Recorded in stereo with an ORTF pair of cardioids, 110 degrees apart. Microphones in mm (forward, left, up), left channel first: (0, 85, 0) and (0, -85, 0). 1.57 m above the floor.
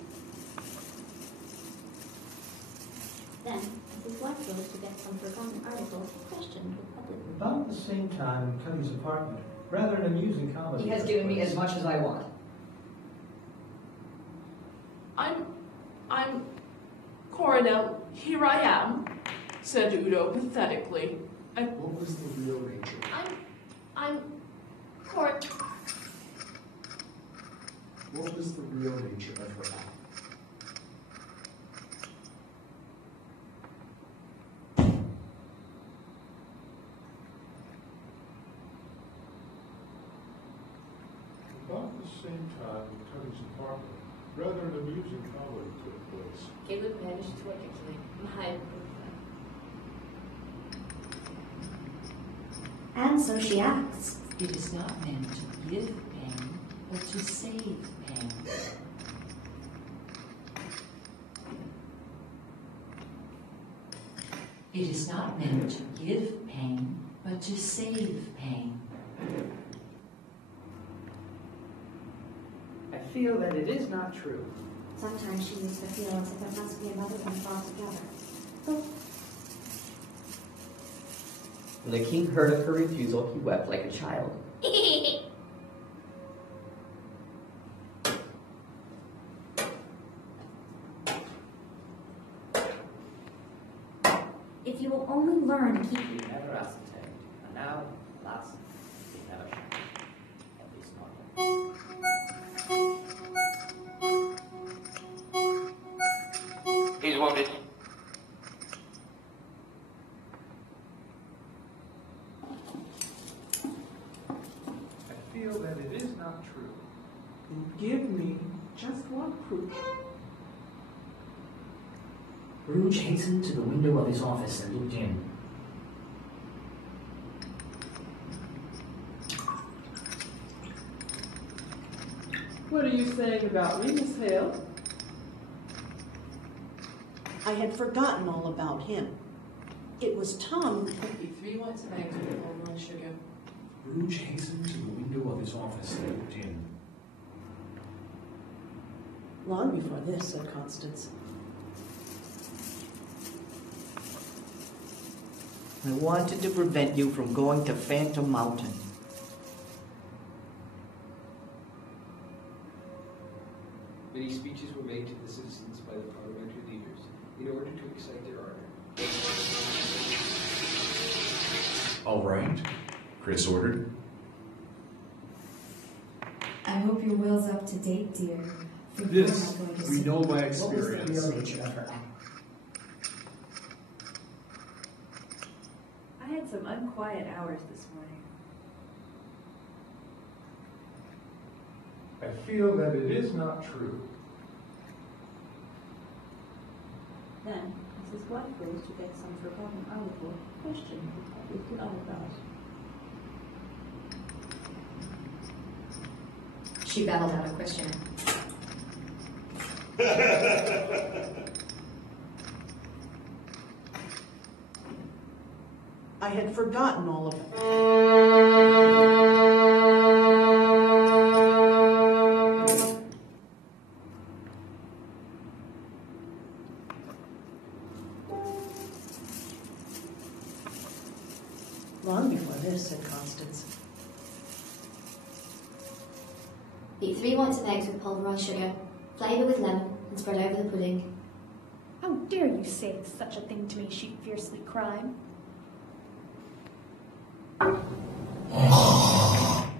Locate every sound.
3.4 s a woman speaking: 35° right, 0.8 m
7.3 s a man speaking: 25° right, 1.7 m
10.8 s a man speaking: 15° left, 1.9 m
15.2 s a woman speaking: 70° left, 0.6 m
21.8 s a man speaking: 40° right, 1.3 m
23.1 s a woman speaking: 50° left, 0.9 m
25.4 s a splash: 5° right, 1.2 m
28.1 s a man speaking: 40° right, 2 m
34.8 s an explosion: 35° left, 0.6 m
41.5 s a man speaking: 45° left, 1.2 m
46.6 s a woman speaking: 55° right, 1.3 m
53.0 s a woman speaking: 55° right, 0.6 m
54.4 s a woman speaking: 45° right, 1.7 m
58.4 s a gasp: 45° right, 1.1 m
64.7 s a woman speaking: 5° left, 1.3 m
72.9 s a man speaking: 40° left, 1.1 m
75.0 s a woman speaking: 25° right, 0.6 m
81.8 s a man speaking: 10° right, 0.9 m
84.6 s a giggle: 65° left, 0.5 m
88.0 s hammering: 25° right, 1.6 m
94.7 s a woman speaking: 55° left, 1.0 m
96.1 s a man speaking: 60° right, 0.8 m
101.4 s a ringtone: 10° left, 1.7 m
107.0 s a man speaking: 10° right, 0.5 m
112.4 s scissors: 35° left, 0.5 m
115.1 s a man speaking: 65° right, 0.7 m
117.5 s a woman speaking: 30° left, 0.6 m
119.7 s a violin: 15° left, 1.8 m
122.7 s a man speaking: 25° left, 1.0 m
129.3 s a splash: 50° left, 0.6 m
132.7 s a woman speaking: 35° left, 0.5 m
137.4 s a woman speaking: 30° right, 0.6 m
141.2 s a woman speaking: 25° left, 1.1 m
143.8 s a man speaking: 60° left, 1.0 m
149.5 s a woman speaking: 25° right, 0.6 m
155.8 s a man speaking: 5° left, 0.5 m
164.1 s a man speaking: 35° left, 1.0 m
169.0 s frying: 10° right, 1.4 m
172.1 s a man speaking: 65° right, 0.9 m
176.7 s a woman speaking: 45° right, 1.9 m
179.1 s a man speaking: 15° right, 0.8 m
180.6 s a man speaking: 30° right, 1.4 m
186.2 s a woman speaking: 10° right, 1.4 m
192.2 s a man speaking: 20° left, 1.7 m
197.4 s a woman speaking: 15° right, 1.4 m
206.8 s a woman speaking: straight ahead, 1.7 m
208.2 s crushing: 40° left, 1.1 m
210.0 s laughter: 15° left, 1.4 m
216.2 s a woman speaking: 5° left, 0.7 m
217.5 s a violin: 25° right, 0.9 m
222.7 s a camera shutter: 15° right, 0.6 m
228.3 s a piano: 40° right, 1.7 m
232.0 s a woman speaking: 60° left, 0.6 m
237.0 s a woman speaking: 30° left, 1.0 m
242.0 s a woman speaking: 45° right, 0.5 m
247.6 s snoring: 25° right, 1.9 m